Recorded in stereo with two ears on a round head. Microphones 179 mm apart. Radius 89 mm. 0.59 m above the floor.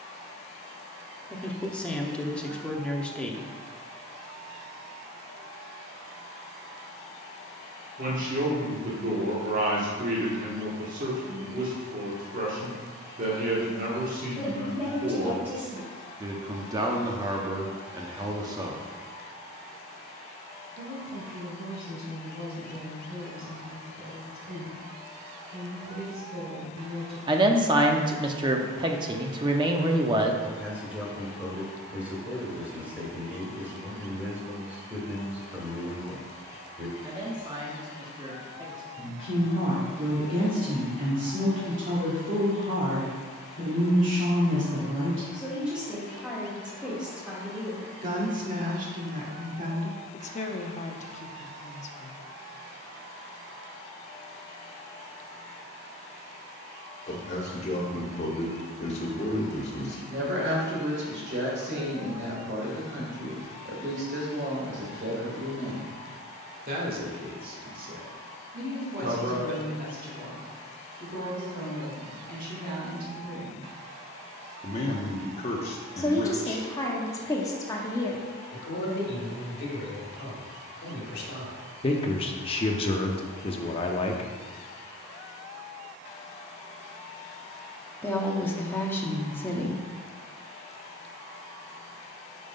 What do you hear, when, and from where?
1.3 s a man speaking: 5° left (ahead or behind), 0.8 m
8.0 s a man speaking: 40° right (ahead or behind), 1.5 m
14.3 s a woman speaking: 25° right (ahead or behind), 3 m
16.2 s a man speaking: 20° right (ahead or behind), 0.8 m
20.8 s a woman speaking: 50° right (ahead or behind), 2.5 m
27.3 s a man speaking: 20° right (ahead or behind), 0.6 m
30.4 s a man speaking: 5° right (ahead or behind), 1.8 m
37.0 s a man speaking: 20° right (ahead or behind), 1.1 m
39.0 s a woman speaking: 40° right (ahead or behind), 1.7 m
45.3 s a woman speaking: 5° right (ahead or behind), 1.7 m
48.0 s a woman speaking: 40° right (ahead or behind), 1.6 m
50.1 s a woman speaking: 35° left (ahead or behind), 0.7 m
57.1 s a man speaking: 35° left (ahead or behind), 1.6 m
60.1 s a woman speaking: 55° right (ahead or behind), 2.5 m
66.7 s a man speaking: 45° right (ahead or behind), 1.5 m
68.5 s a woman speaking: 50° right (ahead or behind), 3 m
74.6 s a man speaking: 30° left (ahead or behind), 0.8 m
76.0 s a woman speaking: 15° left (ahead or behind), 0.8 m
78.5 s a man speaking: 55° left (ahead or behind), 1.8 m
81.8 s a man speaking: 30° left (ahead or behind), 0.7 m
88.0 s a woman speaking: 10° left (ahead or behind), 0.8 m